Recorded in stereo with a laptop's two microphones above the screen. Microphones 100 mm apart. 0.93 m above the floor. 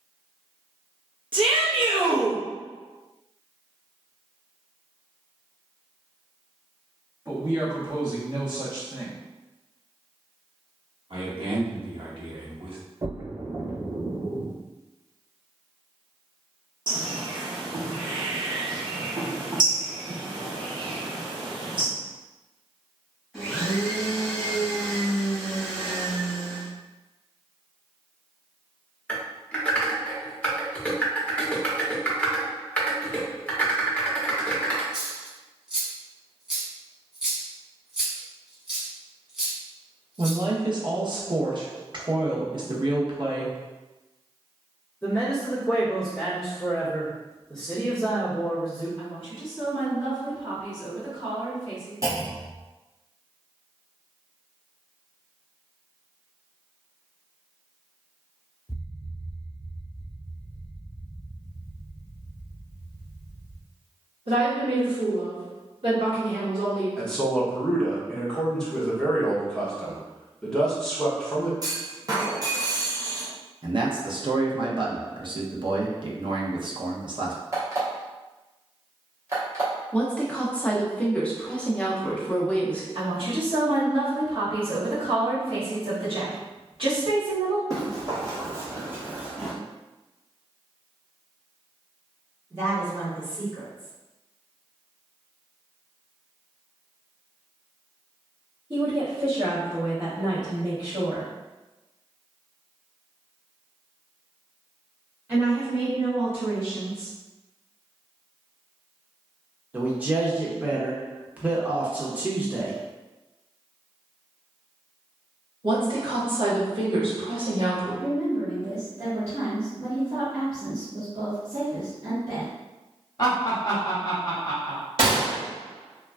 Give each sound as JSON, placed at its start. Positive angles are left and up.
{"t": 1.3, "sound": "a shout", "side_deg": -50, "distance_m": 0.8}
{"t": 7.2, "sound": "a man speaking", "side_deg": -40, "distance_m": 1.4}
{"t": 11.1, "sound": "a man speaking", "side_deg": -60, "distance_m": 1.0}
{"t": 13.0, "sound": "a splash", "side_deg": -45, "distance_m": 1.3}
{"t": 16.9, "sound": "a bird", "side_deg": -45, "distance_m": 0.7}
{"t": 23.3, "sound": "a blender", "side_deg": 0, "distance_m": 1.6}
{"t": 29.1, "sound": "typing on a keyboard", "side_deg": 10, "distance_m": 0.8}
{"t": 34.9, "sound": "a dropped coin", "side_deg": -5, "distance_m": 1.0}
{"t": 40.2, "sound": "a woman speaking", "side_deg": -50, "distance_m": 0.7}
{"t": 45.0, "sound": "a man speaking", "side_deg": 5, "distance_m": 1.9}
{"t": 49.0, "sound": "a woman speaking", "side_deg": -50, "distance_m": 2.0}
{"t": 52.0, "sound": "a clunk", "side_deg": -35, "distance_m": 0.8}
{"t": 58.7, "sound": "an explosion", "side_deg": 15, "distance_m": 1.0}
{"t": 64.3, "sound": "a woman speaking", "side_deg": -60, "distance_m": 1.4}
{"t": 67.0, "sound": "a man speaking", "side_deg": 5, "distance_m": 0.7}
{"t": 71.6, "sound": "a clunk", "side_deg": -35, "distance_m": 0.6}
{"t": 73.6, "sound": "a man speaking", "side_deg": -50, "distance_m": 0.6}
{"t": 77.5, "sound": "an alarm clock", "side_deg": -30, "distance_m": 1.0}
{"t": 79.9, "sound": "a woman speaking", "side_deg": 10, "distance_m": 0.5}
{"t": 83.0, "sound": "a woman speaking", "side_deg": -55, "distance_m": 1.4}
{"t": 87.7, "sound": "running footsteps", "side_deg": -30, "distance_m": 1.9}
{"t": 92.5, "sound": "a woman speaking", "side_deg": -30, "distance_m": 1.9}
{"t": 98.7, "sound": "a woman speaking", "side_deg": -45, "distance_m": 1.5}
{"t": 105.3, "sound": "a woman speaking", "side_deg": -20, "distance_m": 1.1}
{"t": 109.7, "sound": "a man speaking", "side_deg": -15, "distance_m": 0.6}
{"t": 115.6, "sound": "a woman speaking", "side_deg": -50, "distance_m": 1.2}
{"t": 118.0, "sound": "a woman speaking", "side_deg": -30, "distance_m": 0.9}
{"t": 123.2, "sound": "laughter", "side_deg": 35, "distance_m": 1.0}
{"t": 125.0, "sound": "a gunshot", "side_deg": -55, "distance_m": 1.4}